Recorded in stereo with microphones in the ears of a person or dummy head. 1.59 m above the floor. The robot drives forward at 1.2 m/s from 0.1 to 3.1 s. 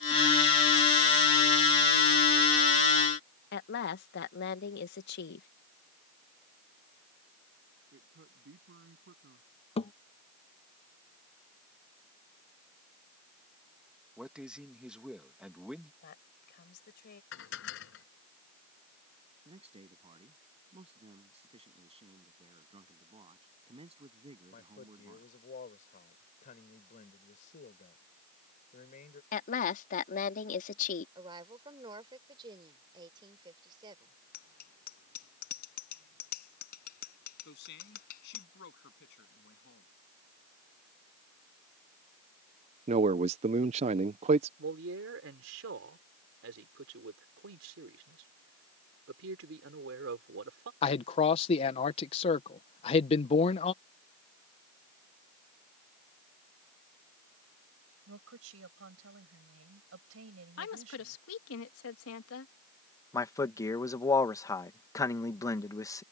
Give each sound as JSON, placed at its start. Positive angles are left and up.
{"t": 3.5, "sound": "a woman speaking", "side_deg": 65}
{"t": 7.9, "sound": "a man speaking", "side_deg": -60}
{"t": 9.8, "sound": "a thud", "side_deg": 40}
{"t": 14.2, "sound": "a man speaking", "side_deg": 0}
{"t": 16.0, "sound": "a woman speaking", "side_deg": 60}
{"t": 17.3, "sound": "dishes clattering", "side_deg": 75}
{"t": 19.4, "sound": "a man speaking", "side_deg": -25}
{"t": 24.5, "sound": "a man speaking", "side_deg": 45}
{"t": 29.3, "sound": "a woman speaking", "side_deg": 50}
{"t": 31.1, "sound": "a woman speaking", "side_deg": -30}
{"t": 34.3, "sound": "a bicycle bell", "side_deg": 55}
{"t": 37.5, "sound": "a man speaking", "side_deg": 65}
{"t": 42.9, "sound": "a man speaking", "side_deg": -45}
{"t": 44.6, "sound": "a man speaking", "side_deg": -70}
{"t": 50.8, "sound": "a man speaking", "side_deg": 35}
{"t": 58.1, "sound": "a woman speaking", "side_deg": -85}
{"t": 60.6, "sound": "a woman speaking", "side_deg": 85}
{"t": 63.1, "sound": "a man speaking", "side_deg": 20}